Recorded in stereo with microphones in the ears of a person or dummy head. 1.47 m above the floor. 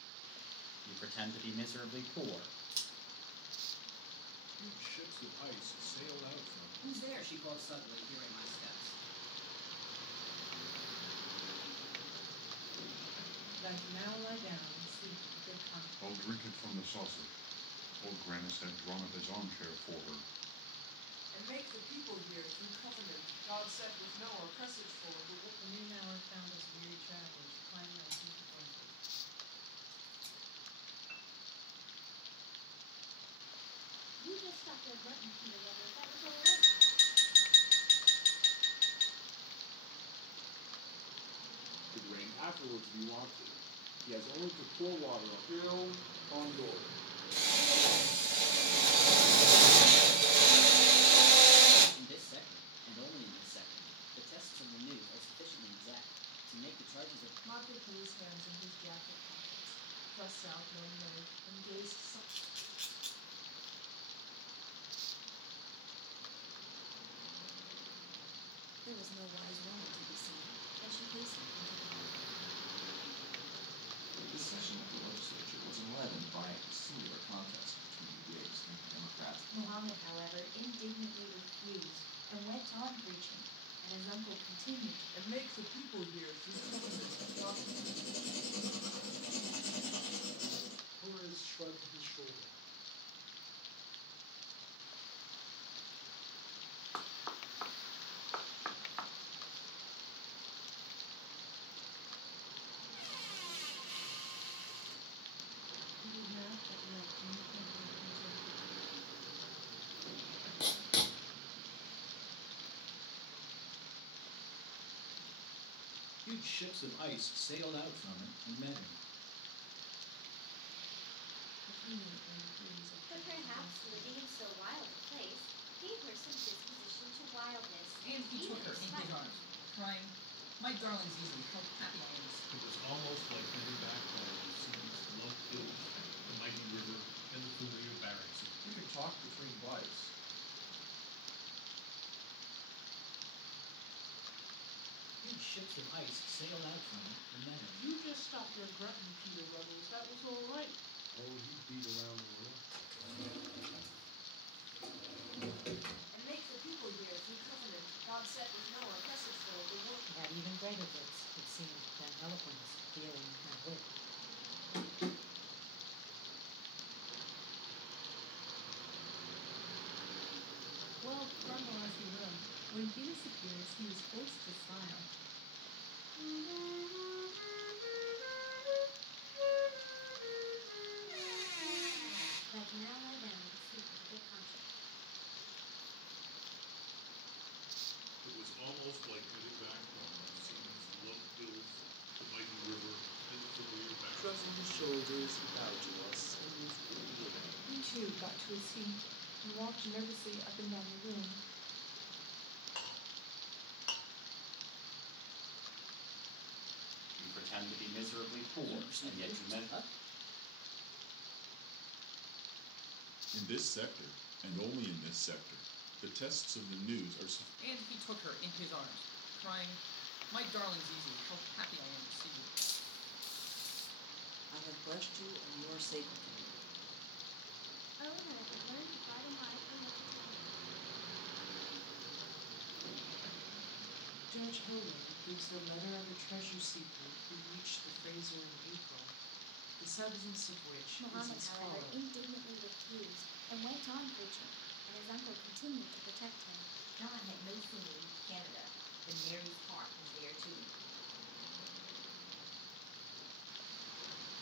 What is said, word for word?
You pretend to be miserably poor. Huge ships of ice sail out from... Who's there? She calls suddenly, hearing my steps. Let you now lie down and sleep with good company. I'll drink it from the saucer. Old Grannis had drawn up his armchair for her. And make the people here through covenant God set with Noah presage for the the new hour found us weary travelers, climbing on disappointed. You just stuck your buttons together. That was all right. To drain afterwards if you want to. He has only to pour water up hill on door. In this second, and only in this second, the tests from the news are sufficiently exact to make the charges of... Margaret put his hands in his jacket pockets, thrust out one leg, and gazed something. There was no wise woman to be seen, and she hastened into the room. The session of the legislature was enlivened by a singular contest between the Whigs and the Democrats. Muhammad, however, indignantly refused and went on preaching, and his uncle continued. And make the people here Torres shrugged his shoulder. Huge ships of ice sailed out from it and met him. But perhaps living in so wild a place gave her some disposition to wildness. And he took her in his arms, crying, "My darling's easily help happy things." It was almost like getting back by the seas, low hills, the mighty river, and the familiar barracks. You could talk between bites. Ships of ice sailed out from it and met him. You just stopped your grunting, Peter Ruggles. That was all right. Oh, he beat around the world. And make the people here through covenant God set with Noah presage for the work. Had even greater gifts, it seemed, than eloquence, feeling, and wit. Well, grumble as he will, when Venus appears, he was forced to smile. But now lie down and sleep with good comfort. It was almost like getting back on the seas, low hills, the mighty river, and the familiar barracks. Shrugging his shoulders, he bowed to us and moved quickly away. He too got to his feet and walked nervously up and down the room. Pretend to be miserably poor, and yet you meant up. In this sector, and only in this sector, the tests of the news are... So and he took her in his arms, crying, "My darling's easy, how happy I am to see you." I have blessed you, and you are sacred to me. Oh, that I could learn to fight a life from the Judge Hillman gives the letter of a treasure seeker who reached the Fraser in April, the substance of which Muhammad, is as however, follows. Indignantly refused and went on preaching, and his uncle continued to protect him. John had no sooner reached Canada than Mary's heart was there too.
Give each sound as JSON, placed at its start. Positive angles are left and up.
{"t": 0.8, "sound": "a man speaking", "side_deg": 5, "distance_m": 0.9}
{"t": 2.7, "sound": "scissors", "side_deg": -25, "distance_m": 1.1}
{"t": 4.6, "sound": "a man speaking", "side_deg": 70, "distance_m": 0.6}
{"t": 6.8, "sound": "a man speaking", "side_deg": -60, "distance_m": 1.2}
{"t": 13.6, "sound": "a woman speaking", "side_deg": -15, "distance_m": 1.6}
{"t": 16.0, "sound": "a man speaking", "side_deg": 10, "distance_m": 0.8}
{"t": 21.3, "sound": "a woman speaking", "side_deg": -30, "distance_m": 1.9}
{"t": 25.6, "sound": "a woman speaking", "side_deg": -15, "distance_m": 1.7}
{"t": 28.1, "sound": "scissors", "side_deg": -15, "distance_m": 0.8}
{"t": 31.1, "sound": "a piano", "side_deg": -65, "distance_m": 0.9}
{"t": 34.2, "sound": "a woman speaking", "side_deg": 25, "distance_m": 0.8}
{"t": 36.4, "sound": "tapping", "side_deg": 45, "distance_m": 1.5}
{"t": 41.9, "sound": "a man speaking", "side_deg": -20, "distance_m": 1.0}
{"t": 45.5, "sound": "a drill", "side_deg": -50, "distance_m": 1.0}
{"t": 52.0, "sound": "a man speaking", "side_deg": 40, "distance_m": 0.6}
{"t": 57.4, "sound": "a woman speaking", "side_deg": -5, "distance_m": 1.6}
{"t": 62.3, "sound": "a camera shutter", "side_deg": -5, "distance_m": 0.6}
{"t": 68.8, "sound": "a woman speaking", "side_deg": -40, "distance_m": 0.7}
{"t": 74.3, "sound": "a man speaking", "side_deg": -70, "distance_m": 1.0}
{"t": 79.5, "sound": "a woman speaking", "side_deg": -75, "distance_m": 1.2}
{"t": 85.1, "sound": "a woman speaking", "side_deg": 30, "distance_m": 0.7}
{"t": 86.5, "sound": "writing", "side_deg": 70, "distance_m": 1.1}
{"t": 91.0, "sound": "a man speaking", "side_deg": -5, "distance_m": 0.6}
{"t": 96.9, "sound": "knocking", "side_deg": 5, "distance_m": 0.6}
{"t": 102.9, "sound": "a squeak", "side_deg": -50, "distance_m": 1.6}
{"t": 106.0, "sound": "a woman speaking", "side_deg": -20, "distance_m": 1.0}
{"t": 110.6, "sound": "writing", "side_deg": 30, "distance_m": 0.5}
{"t": 116.3, "sound": "a man speaking", "side_deg": 55, "distance_m": 1.0}
{"t": 121.7, "sound": "a woman speaking", "side_deg": -55, "distance_m": 0.8}
{"t": 123.1, "sound": "a woman speaking", "side_deg": -20, "distance_m": 1.6}
{"t": 128.0, "sound": "a man speaking", "side_deg": 70, "distance_m": 1.2}
{"t": 132.5, "sound": "a man speaking", "side_deg": 75, "distance_m": 1.1}
{"t": 138.6, "sound": "a man speaking", "side_deg": 25, "distance_m": 1.1}
{"t": 145.2, "sound": "a man speaking", "side_deg": 80, "distance_m": 0.9}
{"t": 147.8, "sound": "a woman speaking", "side_deg": 75, "distance_m": 0.8}
{"t": 151.1, "sound": "a man speaking", "side_deg": 15, "distance_m": 1.2}
{"t": 152.7, "sound": "a drawer", "side_deg": -5, "distance_m": 1.2}
{"t": 156.1, "sound": "a woman speaking", "side_deg": 45, "distance_m": 1.2}
{"t": 160.1, "sound": "a man speaking", "side_deg": -20, "distance_m": 0.7}
{"t": 164.7, "sound": "tapping", "side_deg": 40, "distance_m": 0.8}
{"t": 171.0, "sound": "a woman speaking", "side_deg": 5, "distance_m": 1.5}
{"t": 176.1, "sound": "a flute", "side_deg": -10, "distance_m": 1.3}
{"t": 181.1, "sound": "a squeak", "side_deg": 20, "distance_m": 0.6}
{"t": 182.5, "sound": "a woman speaking", "side_deg": -25, "distance_m": 2.0}
{"t": 188.2, "sound": "a man speaking", "side_deg": -80, "distance_m": 1.6}
{"t": 194.2, "sound": "a woman speaking", "side_deg": -65, "distance_m": 0.6}
{"t": 197.7, "sound": "a woman speaking", "side_deg": 10, "distance_m": 0.6}
{"t": 202.8, "sound": "a clink", "side_deg": 55, "distance_m": 0.7}
{"t": 207.2, "sound": "a man speaking", "side_deg": -15, "distance_m": 1.9}
{"t": 208.6, "sound": "a man speaking", "side_deg": -60, "distance_m": 0.7}
{"t": 213.3, "sound": "a man speaking", "side_deg": -40, "distance_m": 0.5}
{"t": 217.6, "sound": "a man speaking", "side_deg": 55, "distance_m": 0.5}
{"t": 222.6, "sound": "a hiss", "side_deg": 50, "distance_m": 0.9}
{"t": 224.5, "sound": "a woman speaking", "side_deg": -65, "distance_m": 0.8}
{"t": 228.0, "sound": "a woman speaking", "side_deg": 80, "distance_m": 0.6}
{"t": 234.3, "sound": "a woman speaking", "side_deg": 70, "distance_m": 1.0}
{"t": 241.0, "sound": "a woman speaking", "side_deg": -60, "distance_m": 0.5}
{"t": 247.0, "sound": "a woman speaking", "side_deg": 5, "distance_m": 1.0}